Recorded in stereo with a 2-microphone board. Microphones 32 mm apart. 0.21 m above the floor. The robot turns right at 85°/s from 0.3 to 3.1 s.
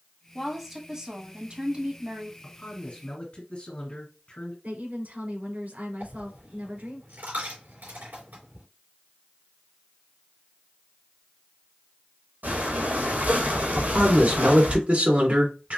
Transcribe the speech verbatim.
Wallace took the sword and turned to meet Murray. Upon this, Melek took the cylinder, turned... They even tell me wonders I myself never dreamed. Upon this, Melek took the cylinder,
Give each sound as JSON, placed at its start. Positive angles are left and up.
{"t": 0.3, "sound": "a woman speaking", "azimuth_deg": 160, "distance_m": 1.1}
{"t": 2.4, "sound": "a man speaking", "azimuth_deg": 35, "distance_m": 2.0}
{"t": 4.6, "sound": "a woman speaking", "side_deg": -65, "distance_m": 2.5}
{"t": 6.0, "sound": "a dropped coin", "side_deg": -80, "distance_m": 3.5}
{"t": 12.4, "sound": "breathing", "side_deg": -70, "distance_m": 1.8}
{"t": 13.8, "sound": "a man speaking", "side_deg": -55, "distance_m": 2.5}